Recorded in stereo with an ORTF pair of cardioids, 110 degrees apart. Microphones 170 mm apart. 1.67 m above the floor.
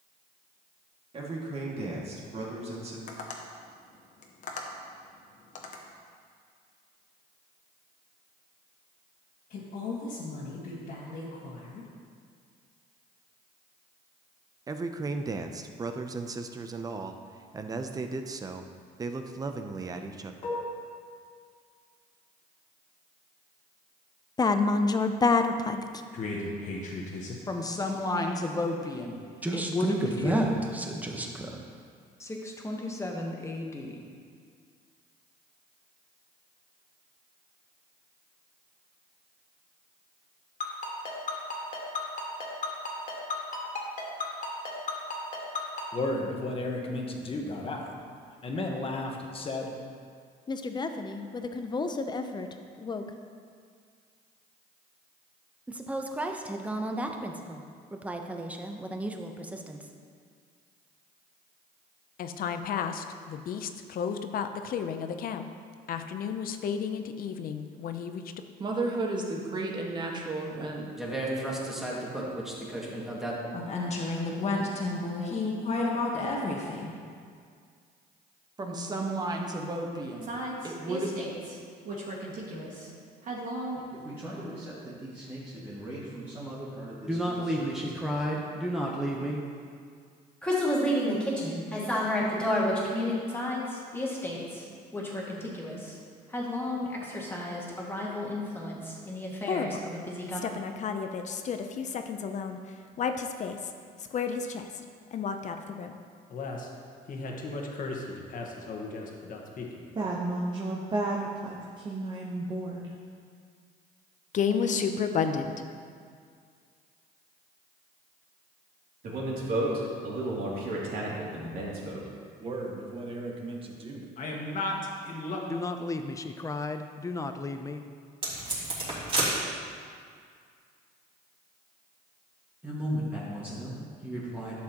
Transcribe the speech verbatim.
Every crane danced, brothers and sisters. Can all this money be badly acquired? Every crane danced, brothers and sisters and all, and as they did so, they looked lovingly at each other. Bad, Monsieur, bad, replied the king. Created patriotism from some lines of opium. Just look at that, said Jessica. six twenty-seven A D. Word of what Eric meant to do got out, and men laughed and said, Mister Bethany, with a convulsive effort, woke. And suppose Christ had gone on that principle, replied Felicia with unusual persistence. As time passed, the beasts closed about the clearing of the camp. Afternoon was fading into evening when he reached a... Motherhood is the great and natural event. Javert thrust aside the book which the coachman held out. On entering the grand temple, he inquired about everything. From some lines of opium. Besides, the estates, which were contiguous, had long... If we try to accept that these snakes had been raised from some other part of this... Do not leave me, she cried. Do not leave me. Crystal was leaving the kitchen. I saw her at the door which communicated. Besides, the estates, which were contiguous, had long exercised a rival influence in the affairs Eric, of a busy government. Stepan Arkadyevitch stood a few seconds alone, wiped his face, squared his chest, and walked out of the room. Alas, he had too much courtesy to pass his home against without speaking. Bad, Monsieur, bad, replied the king, I am bored. Game was superabundant. The women's vote, a little more puritanical than the men's vote. Word of what Eric meant to do. I am not in love. Do not leave me, she cried. Do not leave me. In a moment, mademoiselle, he replied.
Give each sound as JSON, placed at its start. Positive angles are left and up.
{"t": 1.1, "sound": "a man speaking", "azimuth_deg": -35, "distance_m": 2.0}
{"t": 3.1, "sound": "tapping", "azimuth_deg": 50, "distance_m": 1.1}
{"t": 9.5, "sound": "a woman speaking", "azimuth_deg": 60, "distance_m": 1.7}
{"t": 14.7, "sound": "a man speaking", "azimuth_deg": -20, "distance_m": 0.6}
{"t": 20.4, "sound": "dishes clattering", "azimuth_deg": 35, "distance_m": 2.0}
{"t": 24.4, "sound": "a woman speaking", "azimuth_deg": 25, "distance_m": 0.6}
{"t": 26.1, "sound": "a man speaking", "azimuth_deg": 45, "distance_m": 1.1}
{"t": 27.5, "sound": "a woman speaking", "azimuth_deg": 20, "distance_m": 1.0}
{"t": 29.4, "sound": "a man speaking", "azimuth_deg": -10, "distance_m": 1.1}
{"t": 32.2, "sound": "a woman speaking", "azimuth_deg": 15, "distance_m": 1.2}
{"t": 40.6, "sound": "a ringtone", "azimuth_deg": 50, "distance_m": 2.0}
{"t": 45.9, "sound": "a man speaking", "azimuth_deg": 35, "distance_m": 1.3}
{"t": 50.5, "sound": "a woman speaking", "azimuth_deg": 25, "distance_m": 0.6}
{"t": 55.7, "sound": "a woman speaking", "azimuth_deg": -10, "distance_m": 0.8}
{"t": 62.2, "sound": "a woman speaking", "azimuth_deg": 60, "distance_m": 0.6}
{"t": 68.6, "sound": "a woman speaking", "azimuth_deg": -25, "distance_m": 1.4}
{"t": 71.0, "sound": "a man speaking", "azimuth_deg": -5, "distance_m": 2.0}
{"t": 73.5, "sound": "a woman speaking", "azimuth_deg": 40, "distance_m": 1.4}
{"t": 78.6, "sound": "a woman speaking", "azimuth_deg": -25, "distance_m": 1.2}
{"t": 80.2, "sound": "a woman speaking", "azimuth_deg": -55, "distance_m": 1.9}
{"t": 83.9, "sound": "a man speaking", "azimuth_deg": -15, "distance_m": 2.0}
{"t": 87.1, "sound": "a man speaking", "azimuth_deg": -5, "distance_m": 0.9}
{"t": 90.4, "sound": "a woman speaking", "azimuth_deg": 5, "distance_m": 3.0}
{"t": 93.3, "sound": "a woman speaking", "azimuth_deg": 15, "distance_m": 1.9}
{"t": 99.5, "sound": "a woman speaking", "azimuth_deg": 45, "distance_m": 0.6}
{"t": 106.3, "sound": "a man speaking", "azimuth_deg": 55, "distance_m": 1.5}
{"t": 110.0, "sound": "a woman speaking", "azimuth_deg": -25, "distance_m": 1.0}
{"t": 114.3, "sound": "a woman speaking", "azimuth_deg": 50, "distance_m": 0.7}
{"t": 119.0, "sound": "a man speaking", "azimuth_deg": -60, "distance_m": 2.5}
{"t": 122.4, "sound": "a man speaking", "azimuth_deg": -35, "distance_m": 1.4}
{"t": 124.2, "sound": "a man speaking", "azimuth_deg": 50, "distance_m": 1.8}
{"t": 125.5, "sound": "a man speaking", "azimuth_deg": 20, "distance_m": 0.6}
{"t": 128.2, "sound": "tape being pulled", "azimuth_deg": -35, "distance_m": 3.5}
{"t": 132.6, "sound": "a woman speaking", "azimuth_deg": -10, "distance_m": 1.8}